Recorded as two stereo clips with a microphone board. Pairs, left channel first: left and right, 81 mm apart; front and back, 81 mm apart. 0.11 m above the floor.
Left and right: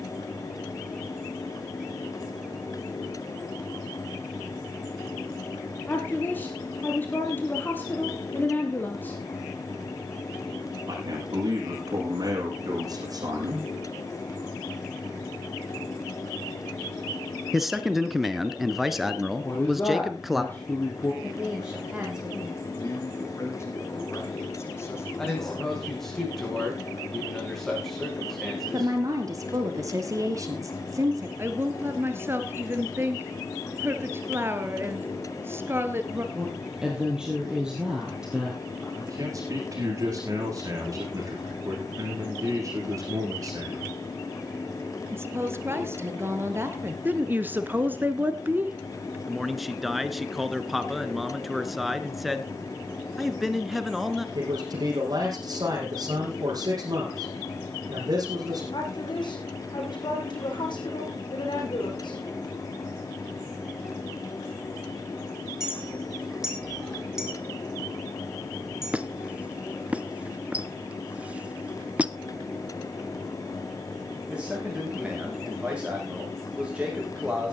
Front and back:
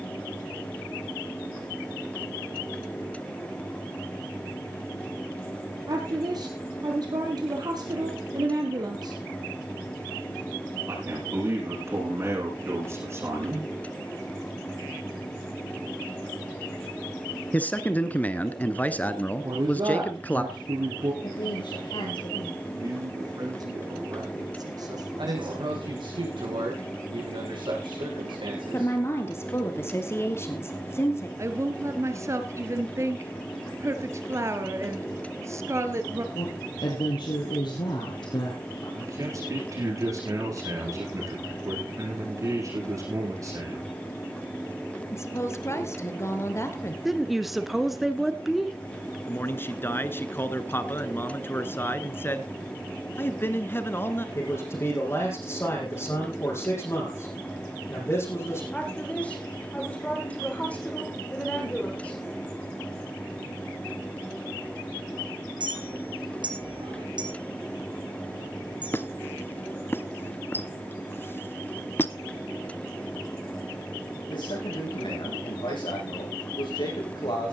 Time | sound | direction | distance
5.9 | a woman speaking | 155° left | 2.5 m
10.9 | a man speaking | 125° right | 6.5 m
17.5 | a man speaking | 10° right | 1.1 m
19.4 | a man speaking | 150° left | 4 m
21.2 | a woman speaking | 10° right | 9 m
22.6 | a man speaking | 145° left | 5.5 m
25.2 | a man speaking | 175° left | 7 m
28.7 | a woman speaking | 55° right | 2.5 m
31.4 | a woman speaking | 140° right | 1.6 m
36.4 | a woman speaking | 10° right | 3.5 m
39.0 | a man speaking | 135° right | 8 m
45.1 | a woman speaking | 45° right | 1.6 m
47.0 | a woman speaking | 95° right | 1.2 m
49.3 | a man speaking | 5° right | 1.1 m
54.4 | a man speaking | 55° right | 6 m
58.7 | a woman speaking | 75° left | 6 m
65.6 | a clink | 175° right | 2.5 m
68.9 | a squeak | 30° right | 0.6 m
74.3 | a man speaking | 15° right | 8 m